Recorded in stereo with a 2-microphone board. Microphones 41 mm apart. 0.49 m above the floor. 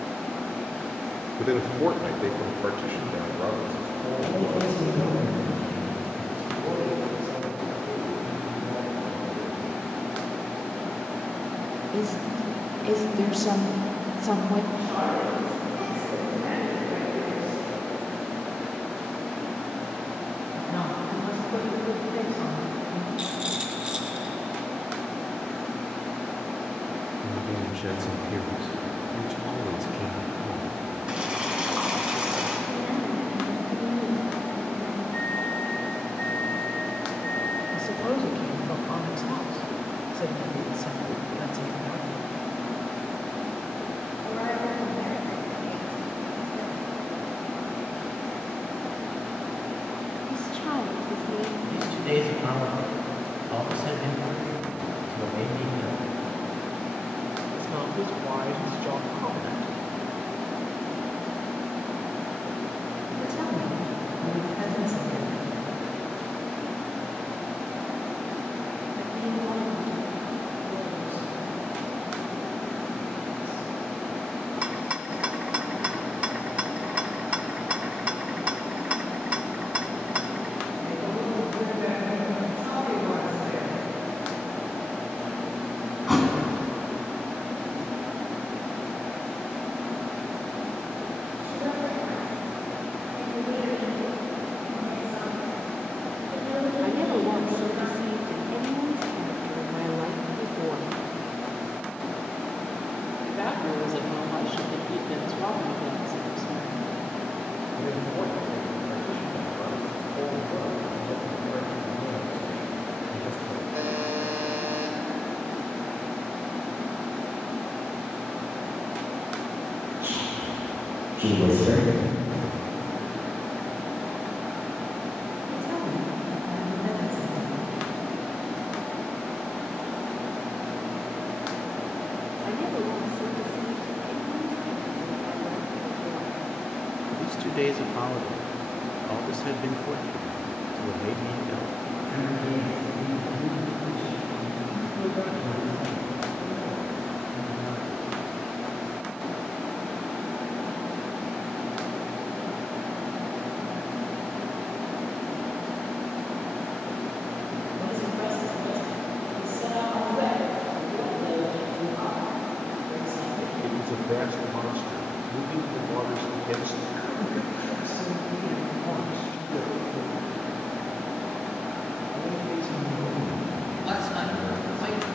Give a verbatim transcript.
Within a fortnight, they partitioned out Robinson's home into a cell. Is is there some somewhat Undine shed some tears, which always came before. I suppose it came from Father's house, said Lydia simply, glancing at Martha. This child was named. These two days of holiday, all of a sudden inquiry until a maid named Millie. His mouth was wide, his jaw prominent. But tell me, are the peasants of your family? I've been wondering what was for all these years. Take a look good back there and tell me what's there. She left the house, and the waiter came with her, and then some more. But nobody I never once so deceived in anyone's character in my life before. If Abner was at home, I should think he'd been swabbing again, said Miss Merrington. Within a fortnight, they partitioned out Robinson's whole dwelling to open the door into the milling exchange, and just the she whispered. But tell me, are the Bevins of your family? I never once so deceived in anyone's character in my life before. For these two days of holiday, all this had been fortune to a maid named Millie. Cameron gazed at the beautiful creature and seemed to avert her sight for more than an hour. What is the price of admission? We set out on the record that one day came through Papa. Very something. It was a vast monster, moving the waters against the current. Absolutely wonderful. Only facing the opening. Last night, I heard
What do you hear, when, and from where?
1.4 s a man speaking: 15° right (ahead or behind), 1.0 m; by 5.2 s 75° right (ahead or behind), 3 m
4.2 s a man speaking: 50° left (ahead or behind), 3 m
6.3 s a man speaking: 55° right (ahead or behind), 4.5 m
11.9 s a woman speaking: centre (ahead or behind), 1.0 m
14.7 s a woman speaking: 60° right (ahead or behind), 5.5 m
20.6 s a woman speaking: 55° left (ahead or behind), 3.5 m
23.2 s a rattle: 25° right (ahead or behind), 1.4 m
27.2 s a man speaking: 15° right (ahead or behind), 1.3 m
31.1 s boiling: 30° right (ahead or behind), 2.5 m
32.7 s a woman speaking: 25° right (ahead or behind), 1.6 m
35.1 s a microwave: 40° left (ahead or behind), 1.3 m
37.7 s a woman speaking: 25° left (ahead or behind), 1.7 m
44.2 s a woman speaking: 55° left (ahead or behind), 2.5 m
50.3 s a woman speaking: 25° left (ahead or behind), 0.9 m
51.6 s a man speaking: 35° right (ahead or behind), 3 m
57.5 s a woman speaking: 55° right (ahead or behind), 1.4 m
63.2 s a woman speaking: 20° right (ahead or behind), 4 m
69.0 s a woman speaking: 65° right (ahead or behind), 3.5 m
74.6 s a rattle: 30° right (ahead or behind), 0.5 m
80.8 s a woman speaking: 70° right (ahead or behind), 6 m
86.1 s a thud: 5° right (ahead or behind), 2 m
91.4 s a woman speaking: 65° right (ahead or behind), 7 m
96.8 s a woman speaking: 45° right (ahead or behind), 1.2 m
103.2 s a woman speaking: 20° left (ahead or behind), 1.3 m
107.8 s a man speaking: 55° left (ahead or behind), 2.5 m
113.7 s a buzzer: 70° right (ahead or behind), 1.3 m
120.0 s a man speaking: 80° right, 7 m
125.5 s a woman speaking: 70° right (ahead or behind), 3 m
132.4 s a woman speaking: 40° right (ahead or behind), 1.3 m
137.1 s a man speaking: 25° left (ahead or behind), 0.8 m
141.8 s a man speaking: 30° left (ahead or behind), 6 m
144.7 s a man speaking: 50° left (ahead or behind), 2.5 m
157.8 s a man speaking: 75° right (ahead or behind), 6 m
163.6 s a man speaking: 45° right (ahead or behind), 1.9 m
167.0 s a woman speaking: 60° left (ahead or behind), 3 m
172.1 s a man speaking: 40° left (ahead or behind), 3.5 m
173.8 s a man speaking: 15° right (ahead or behind), 4 m